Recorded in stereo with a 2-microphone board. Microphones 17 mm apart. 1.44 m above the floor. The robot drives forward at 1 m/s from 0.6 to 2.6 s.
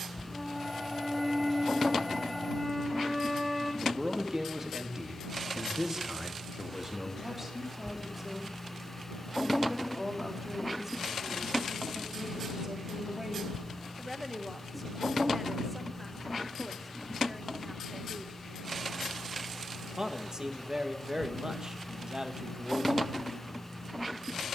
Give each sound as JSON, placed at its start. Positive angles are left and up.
{"t": 0.3, "sound": "a flute", "side_deg": -10, "distance_m": 4.5}
{"t": 3.8, "sound": "a man speaking", "side_deg": -20, "distance_m": 2.5}
{"t": 7.2, "sound": "a woman speaking", "side_deg": -20, "distance_m": 3.5}
{"t": 14.0, "sound": "a woman speaking", "side_deg": 0, "distance_m": 1.5}
{"t": 20.0, "sound": "a man speaking", "side_deg": -35, "distance_m": 1.9}